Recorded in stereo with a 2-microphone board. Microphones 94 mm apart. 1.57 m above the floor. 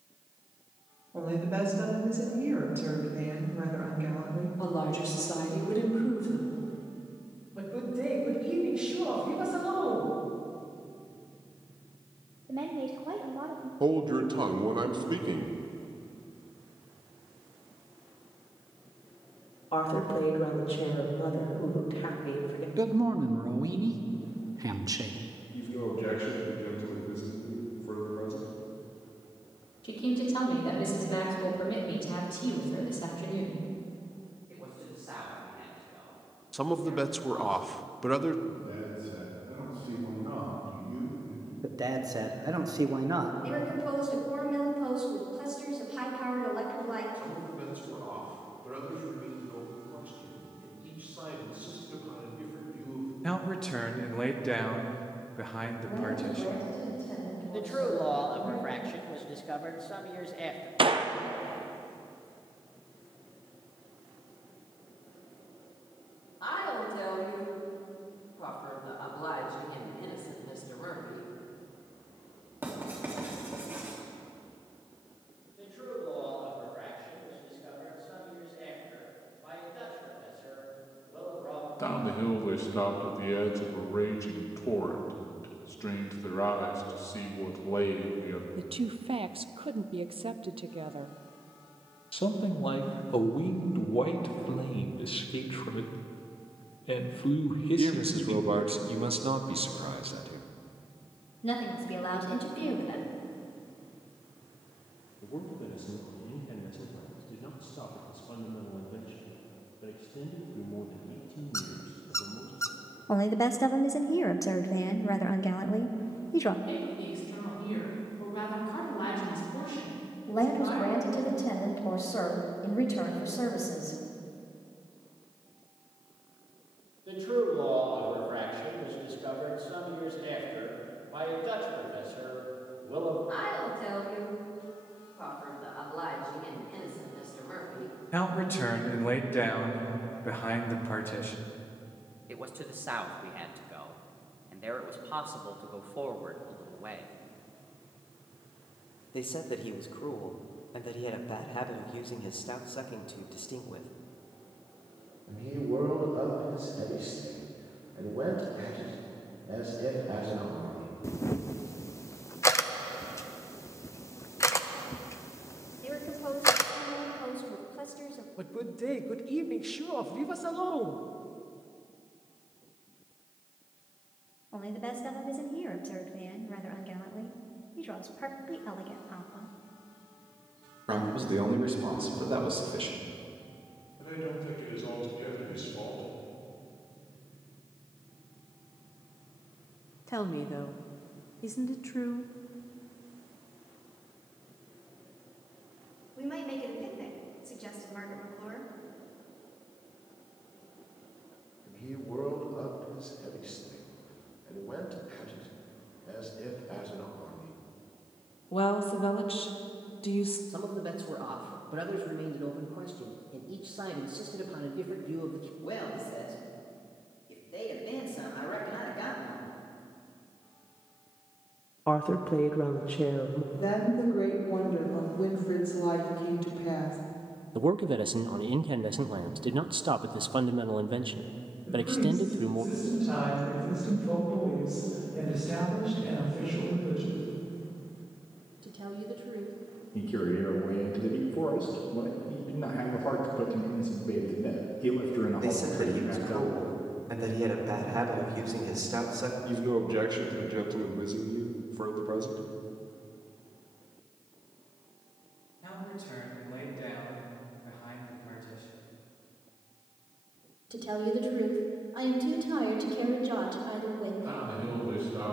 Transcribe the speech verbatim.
Only the best of them isn't here, observed Van, rather ungallantly. A larger society would improve them. But good day, good evening, sure, leave us alone. The men made quite a lot of them. Hold your tongue when I'm speaking. Arthur played around the chair of Mother, who looked happy and forget. Good morning, Rowena. Handshake. You've no objection to gently visit me for the present? She came to tell me that Missus Max will permit me to have tea with her this afternoon. It was to the south we had to go. Some of the bets were off, but other... Dad said, I don't see why not, do you? But Dad said, I don't see why not. They were composed of four million posts with clusters of high-powered electric light. Some of the bets were off, but others remained an open question, and each side insisted upon a different view of... Nelt returned and laid down behind the partition. The true law of refraction was discovered some years after. I'll tell you, proffered the obliging and innocent Mister Murphy. The true law of refraction was discovered some years after by a Dutch professor, Willem. Down the hill they stopped at the edge of a raging torrent. Strained their eyes to see what lay at the other. The two facts couldn't be accepted together. Something like a winged white flame escaped from it and flew hissing. Dear Missus Robards, you must not be surprised at him. Nothing must be allowed to interfere with them. The work of Edison on incandescent lamps did not stop at this fundamental invention, but extended through more than eighteen years of a most... Only the best of them isn't here, observed Van, rather ungallantly. He dropped. Maybe the external ear, or rather cartilaginous portion. Land was granted to the tenant, or servant, in return for services. The true law of refraction was discovered some years after by a Dutch professor, Willem. I'll tell you, proffered the obliging and innocent Mister Murphy. Nelt returned and laid down behind the partition. It was to the south we had to go, and there it was possible to go forward a little way. They said that he was cruel, and that he had a bad habit of using his stout sucking tube to stink with. And he whirled up his heavy stick, and went at it as if at an army. They were composed of four posts with clusters of... But good day, good evening, sure, leave us alone! Only the best of them isn't here, observed Van, rather ungallantly. He draws perfectly elegant, Alpha. Ron was the only response, but that was sufficient. But I don't think it is altogether his fault. Tell me, though, isn't it true? We might make it a picnic, suggested Margaret McClure. And he whirled up his heavy stick and went at it as if at an army. Well, Savelich, do you... Some of the bets were off, but others remained an open question, and each side insisted upon a different view of the... Well, he says, if they advance some, I reckon I'd have got one. Arthur played round the chair. Then the great wonder of Winfred's life came to pass. The work of Edison on incandescent lamps did not stop at this fundamental invention, but extended through more... time existing folk beliefs and established an official religion. To tell you the truth, he carried her away into the deep forest, but he did not have a heart to put an innocent babe to death. He left her in a hole. They said that he was cruel, and that he had a bad habit of using his stout suck. You've no objection to the gentleman visiting you for the present? Now returned and laid down behind the partition. To tell you the truth, I am too tired to carry John to either way.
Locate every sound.
1.1 s a woman speaking: 25° right (ahead or behind), 3 m
4.6 s a woman speaking: 35° left (ahead or behind), 3 m
7.5 s a woman speaking: 10° right (ahead or behind), 6 m
12.5 s a woman speaking: 45° right (ahead or behind), 0.9 m
13.8 s a man speaking: 50° right (ahead or behind), 1.1 m
19.7 s a woman speaking: 80° left, 2.5 m
22.8 s a man speaking: 40° right (ahead or behind), 0.9 m
25.5 s a man speaking: 80° left, 3 m
29.8 s a woman speaking: 60° left (ahead or behind), 4.5 m
34.5 s a man speaking: 30° right (ahead or behind), 3.5 m
36.5 s a man speaking: centre (ahead or behind), 0.6 m
38.5 s a man speaking: 85° right, 4.5 m
41.6 s a man speaking: 40° right (ahead or behind), 1.1 m
43.4 s a woman speaking: 10° right (ahead or behind), 5 m
47.1 s a man speaking: 20° right (ahead or behind), 6 m
53.2 s a man speaking: 5° left (ahead or behind), 0.8 m
55.8 s a woman speaking: 25° left (ahead or behind), 4 m
57.5 s a man speaking: 5° left (ahead or behind), 1.2 m
60.8 s a gunshot: 65° right (ahead or behind), 0.7 m
66.4 s a woman speaking: 55° left (ahead or behind), 3.5 m
72.6 s writing: 25° right (ahead or behind), 3 m
75.6 s a man speaking: centre (ahead or behind), 6 m
81.8 s a man speaking: 35° left (ahead or behind), 1.5 m
88.6 s a woman speaking: 75° right (ahead or behind), 0.5 m
92.1 s a man speaking: 70° left (ahead or behind), 1.2 m
97.8 s a man speaking: 85° right, 0.9 m
101.4 s a woman speaking: 80° left, 1.8 m
105.2 s a man speaking: 60° left (ahead or behind), 1.5 m
111.5 s a squeak: 30° left (ahead or behind), 0.5 m
113.1 s a woman speaking: 35° left (ahead or behind), 0.7 m
116.7 s a woman speaking: 65° left (ahead or behind), 5 m
120.3 s a woman speaking: 35° left (ahead or behind), 2.5 m
127.1 s a man speaking: 85° right, 4.5 m
133.3 s a woman speaking: 15° left (ahead or behind), 7 m
138.1 s a man speaking: 20° left (ahead or behind), 1.5 m
142.3 s a man speaking: 20° right (ahead or behind), 1.2 m
149.1 s a man speaking: 65° left (ahead or behind), 1.0 m
155.3 s a man speaking: 75° right (ahead or behind), 2 m
161.0 s a camera shutter: 30° left (ahead or behind), 0.6 m
165.8 s a woman speaking: 15° left (ahead or behind), 1.2 m
168.4 s a woman speaking: 5° left (ahead or behind), 0.9 m
174.5 s a woman speaking: 15° left (ahead or behind), 1.3 m
180.9 s a man speaking: 65° right (ahead or behind), 2 m
184.0 s a man speaking: 70° left (ahead or behind), 5.5 m
190.1 s a woman speaking: 30° left (ahead or behind), 0.6 m
196.2 s a woman speaking: 5° left (ahead or behind), 3.5 m
201.6 s a man speaking: 10° left (ahead or behind), 2 m
208.5 s a woman speaking: 80° left, 1.2 m
210.5 s a man speaking: 50° right (ahead or behind), 1.1 m
215.6 s a man speaking: 65° left (ahead or behind), 3 m
221.9 s a woman speaking: 15° left (ahead or behind), 0.6 m
223.5 s a woman speaking: 70° left (ahead or behind), 3.5 m
227.6 s a man speaking: 60° right (ahead or behind), 0.5 m
231.7 s a woman speaking: 10° right (ahead or behind), 5.5 m
238.6 s a woman speaking: 55° right (ahead or behind), 1.0 m
239.9 s a man speaking: 45° left (ahead or behind), 1.6 m
245.4 s a man speaking: 40° right (ahead or behind), 2 m
249.4 s a man speaking: 50° right (ahead or behind), 1.6 m
255.6 s a man speaking: 55° left (ahead or behind), 4.5 m
260.7 s a woman speaking: 55° right (ahead or behind), 2.5 m
264.2 s a man speaking: 35° right (ahead or behind), 6.5 m